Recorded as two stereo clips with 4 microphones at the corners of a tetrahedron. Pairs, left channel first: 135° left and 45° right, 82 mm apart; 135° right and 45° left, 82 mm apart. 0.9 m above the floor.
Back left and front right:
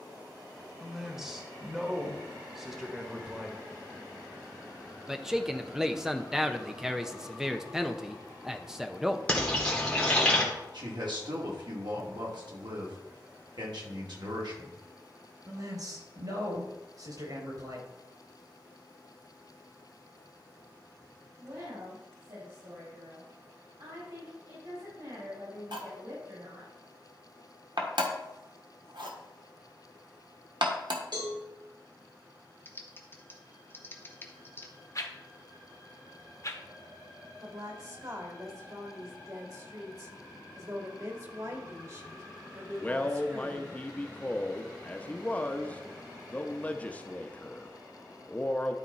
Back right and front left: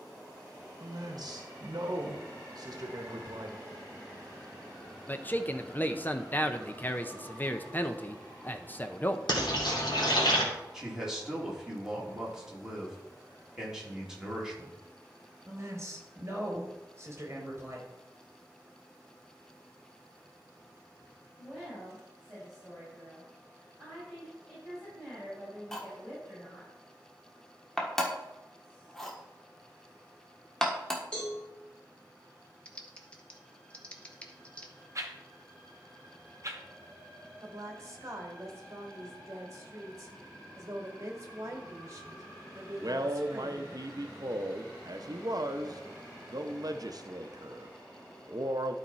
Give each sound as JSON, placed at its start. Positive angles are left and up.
{"t": 0.8, "sound": "a man speaking", "azimuth_deg": 40, "distance_m": 1.2}
{"t": 5.1, "sound": "a man speaking", "azimuth_deg": -115, "distance_m": 0.6}
{"t": 9.3, "sound": "frying", "azimuth_deg": -145, "distance_m": 2.5}
{"t": 10.7, "sound": "a man speaking", "azimuth_deg": -35, "distance_m": 2.5}
{"t": 15.5, "sound": "a man speaking", "azimuth_deg": -10, "distance_m": 3.5}
{"t": 21.4, "sound": "a woman speaking", "azimuth_deg": -40, "distance_m": 4.5}
{"t": 25.7, "sound": "cutlery clinking", "azimuth_deg": -50, "distance_m": 1.4}
{"t": 31.1, "sound": "a cowbell", "azimuth_deg": -60, "distance_m": 4.0}
{"t": 32.6, "sound": "typing on a keyboard", "azimuth_deg": 165, "distance_m": 1.0}
{"t": 35.0, "sound": "a whoosh", "azimuth_deg": 95, "distance_m": 1.0}
{"t": 37.4, "sound": "a woman speaking", "azimuth_deg": -5, "distance_m": 1.9}
{"t": 42.8, "sound": "a man speaking", "azimuth_deg": 70, "distance_m": 0.7}